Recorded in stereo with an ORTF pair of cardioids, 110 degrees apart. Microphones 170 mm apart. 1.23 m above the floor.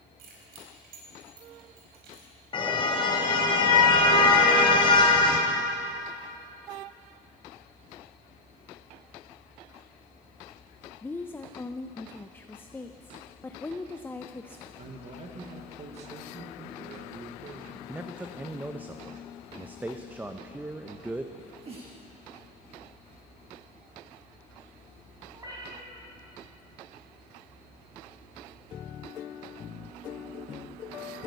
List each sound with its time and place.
0.2 s keys jangling: 60° right, 4.5 m; by 2.3 s 75° right, 4.5 m
2.5 s a car horn: 30° left, 2.5 m
11.0 s a woman speaking: 10° left, 0.6 m
14.8 s a man speaking: 40° right, 1.5 m
17.9 s a man speaking: 10° right, 0.7 m
21.4 s a sneeze: 35° right, 1.6 m
25.3 s a cat meowing: 20° right, 5 m